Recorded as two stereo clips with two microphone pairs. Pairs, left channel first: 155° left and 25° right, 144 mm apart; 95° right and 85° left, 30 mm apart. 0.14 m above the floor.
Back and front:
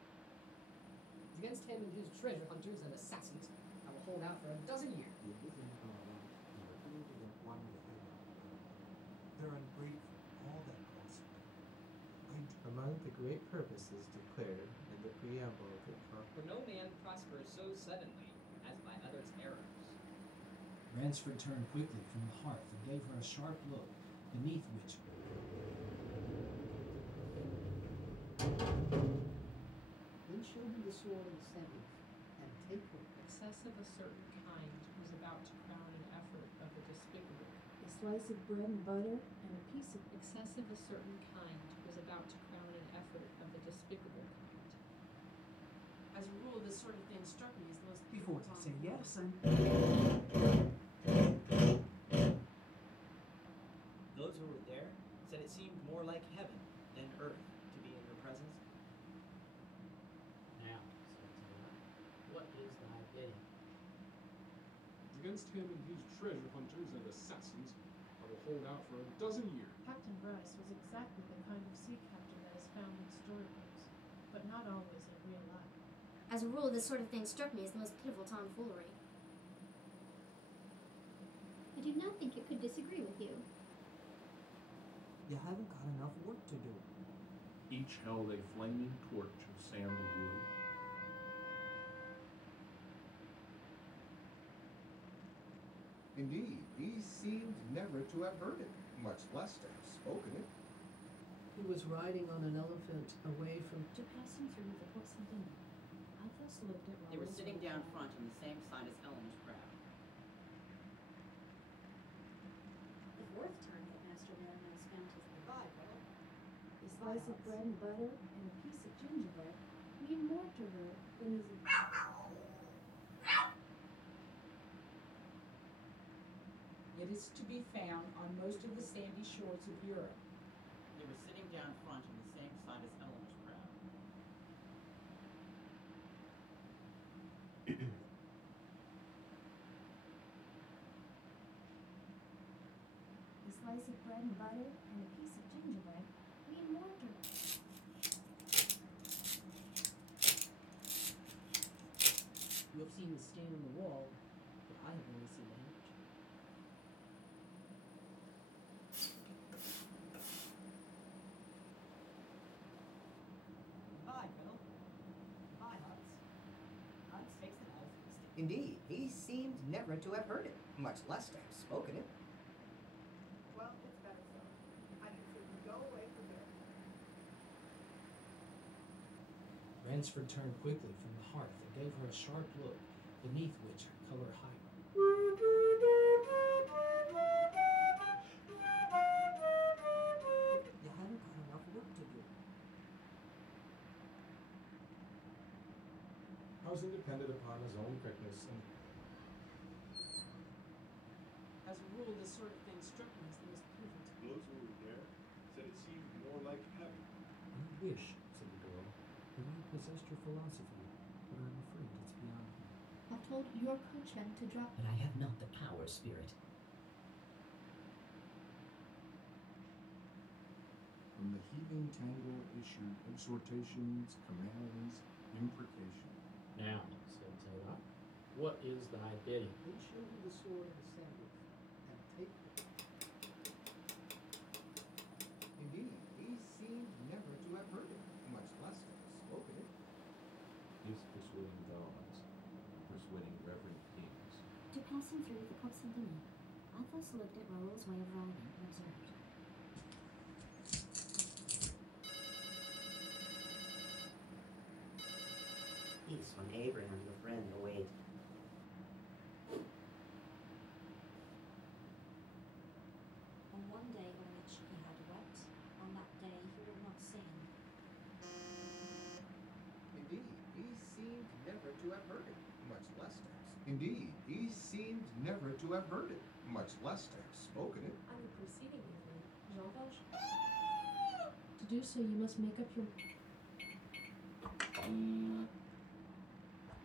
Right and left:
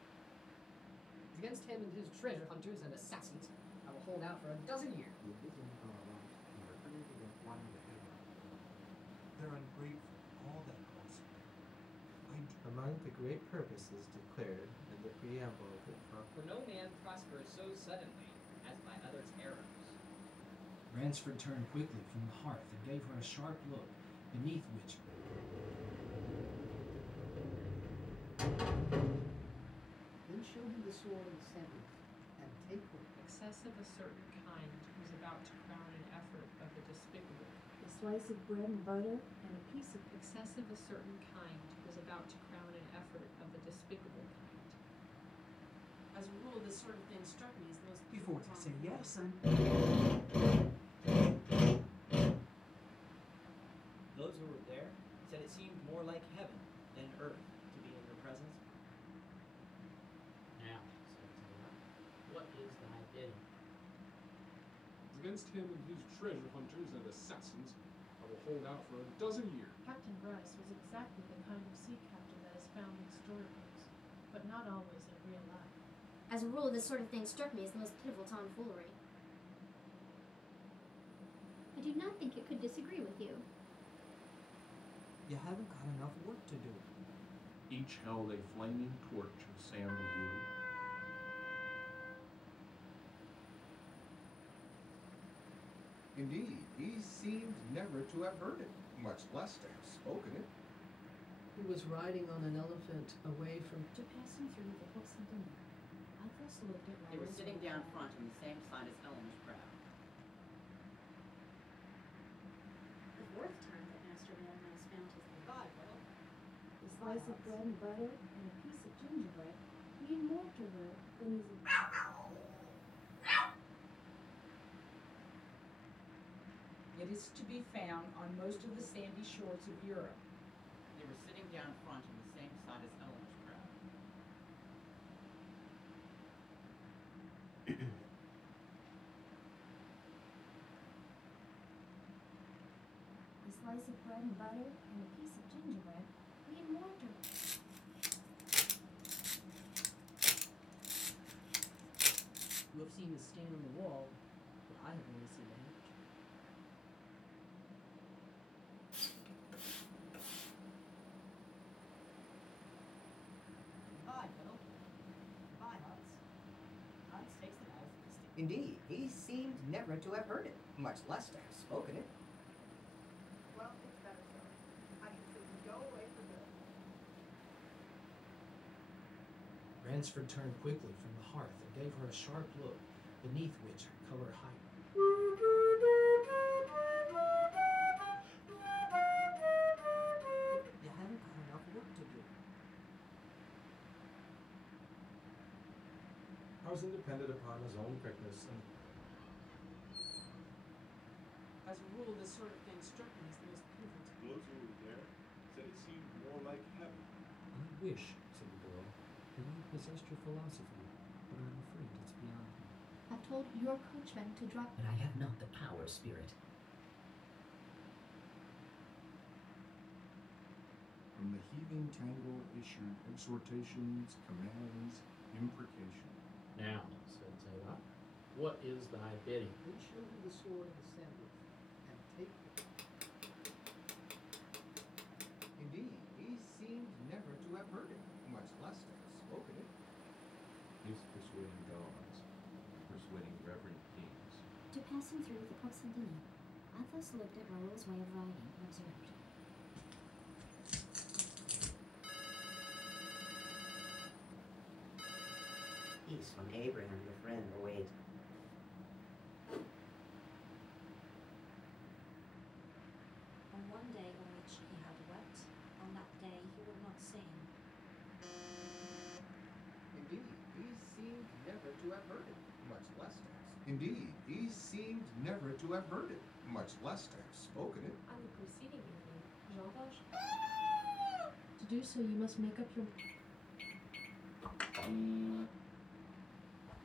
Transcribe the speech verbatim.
Against him and his treasure hunters and assassins, I will hold out for a dozen years. They're ungrateful, all that also. Among the great purposes declared in the preamble of the prophet. For no man prospers so suddenly as by others' errors. Ransford turned quickly from the hearth and gave her a sharp look, beneath which then show him the sword and sentence, and take her. Excess of a certain kind was about to crown an effort of the despicable. A slice of bread and butter and a piece of excess of a certain kind was about to crown an effort of the despicable kind. As a rule, this sort of thing struck me as the most before to say yes and those who were there said it seemed more like heaven than earth to be in your presence. Now, said Taylor, what is thy bidding? Against him and his treasure hunters and assassins, I will hold out for a dozen years. Captain Bryce was exactly the kind of sea captain that is found in storybooks, but not always in real life. As a rule, this sort of thing struck me as the most pitiful tomfoolery. I do not think it could disagree with you. You haven't got enough work to do. Each held a flaming torch of sandalwood. Indeed, he seemed never to have heard it, much less to have spoken it. He was riding on an elephant away from... To passing through the books and dinner. Alphas looked at... They were sitting down front on the same side as Ellen's crowd. The fourth time that Master Roundhouse found his revival. A slice of bread and butter and a piece of gingerbread mean more to her than his... It is to be found on most of the sandy shores of Europe. They were sitting down front on the same side as Ellen's crowd. A slice of bread and butter and a piece of gingerbread mean more to her. You have seen the stain on the wall, but I have only seen the image. Indeed, he seemed never to have heard it, much less to have spoken it. Well, it's better so. I can simply go away for good. Ransford turned quickly from the hearth and gave her a sharp look, beneath which her color heightened. You haven't got enough work to do. Housing depended upon his own quickness and... As a rule, this sort of thing struck me as the most beautiful. Those who were there said it seemed more like heaven. I wish, said the girl, that you possessed your philosophy, but I'm afraid it's beyond me. I've told your coachman to drop... But I have not the power, Spirit. From the heaving tangle issued exhortations, commands, imprecations. Now, said Taylor, what is thy bidding? Then show me the sword of the sandwich, and take it. Indeed, he seemed never to have heard it, much less to have spoken it. He is persuading gods, persuading reverend kings. To passing through the Pops and dinner, Athos looked at Raoul's way of riding and observed. Peace from Abraham, your friend, await. On one day on which he had wept, on that day he would not sing. Indeed, he seemed never to have heard it, much less to have spoken it. Indeed, he seemed never to have heard it, much less to have spoken it. On the preceding evening, Jean Valjean. To do so, you must make up your...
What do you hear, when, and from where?
1.3 s a man speaking: 135° left, 1.8 m; by 5.1 s 80° right, 1.7 m
5.2 s a man speaking: 125° left, 2 m
7.4 s a man speaking: 65° right, 1.2 m
12.6 s a man speaking: 5° left, 1.2 m
16.4 s a man speaking: 65° left, 1.3 m
20.9 s a man speaking: 160° right, 2.5 m
25.1 s a sliding door: 125° left, 2.0 m
30.3 s a man speaking: 125° left, 2 m
33.2 s a woman speaking: 170° left, 1.5 m
37.8 s a woman speaking: 115° left, 1.5 m
40.1 s a woman speaking: 155° left, 1.4 m
46.1 s a woman speaking: 80° left, 1.2 m
48.1 s a woman speaking: 95° left, 1.1 m
49.4 s a drill: 135° right, 1.5 m
54.1 s a man speaking: 65° left, 1.4 m
60.6 s a man speaking: 160° right, 2 m
65.1 s a man speaking: 175° left, 1.5 m
69.8 s a woman speaking: 115° left, 1.3 m
76.3 s a woman speaking: 115° right, 1.2 m
81.8 s a woman speaking: 125° left, 1.5 m
85.3 s a man speaking: 5° right, 1.1 m
87.7 s a man speaking: 155° right, 1.3 m
89.9 s a trumpet: 160° right, 0.5 m
96.2 s a man speaking: 160° left, 1.7 m
101.6 s a woman speaking: 75° right, 1.1 m
103.9 s a woman speaking: 55° left, 1.5 m
107.1 s a woman speaking: 110° right, 1.5 m
113.2 s a woman speaking: 150° right, 2.0 m
115.3 s a man speaking: 60° right, 1.2 m
116.8 s a woman speaking: 115° right, 1.5 m
121.7 s an explosion: 100° right, 1.6 m
127.0 s a woman speaking: 170° right, 2 m
131.0 s a woman speaking: 75° right, 1.8 m
137.7 s throat clearing: 5° right, 0.5 m
143.4 s a woman speaking: 175° right, 1.1 m
147.2 s a camera shutter: 10° left, 0.6 m
152.7 s a woman speaking: 160° left, 2 m
158.9 s a splash: 145° right, 1.4 m
163.9 s a man speaking: 145° right, 1.0 m
168.4 s a man speaking: 70° left, 1.2 m
173.5 s a woman speaking: 80° right, 1.5 m
179.8 s a man speaking: 140° left, 1.7 m
184.9 s a flute: 60° left, 1.2 m
190.8 s a man speaking: straight ahead, 1.7 m
196.6 s a man speaking: 140° left, 1.9 m
198.7 s a squeak: 70° right, 1.0 m
201.6 s a woman speaking: 140° left, 1.6 m
204.2 s a man speaking: 110° right, 1.5 m
207.5 s a man speaking: 30° left, 1.1 m
213.1 s a woman speaking: 140° left, 1.8 m
214.8 s a man speaking: 115° left, 2.5 m
221.2 s a man speaking: 165° left, 1.1 m
226.6 s a man speaking: straight behind, 2.0 m
229.6 s a man speaking: 35° left, 1.3 m
232.6 s ticking: 130° left, 0.7 m
235.6 s a man speaking: 140° left, 1.3 m
240.8 s a man speaking: 165° right, 2.5 m
244.7 s a woman speaking: 35° left, 1.1 m
249.8 s tearing paper: 120° left, 0.8 m
252.0 s a ringtone: 130° left, 1.9 m
256.1 s a man speaking: 80° right, 1.4 m
259.5 s a whoosh: 50° right, 0.5 m
263.5 s a woman speaking: 165° left, 1.7 m
268.2 s a buzzer: 30° left, 0.6 m
269.9 s a man speaking: 70° left, 1.7 m
273.6 s a man speaking: 140° right, 1.2 m
278.1 s a woman speaking: 90° right, 1.8 m
280.1 s a scream: 115° left, 2 m
281.6 s a woman speaking: 120° left, 2.5 m
283.0 s a microwave: 95° right, 1.4 m
284.4 s a crack: 120° right, 0.6 m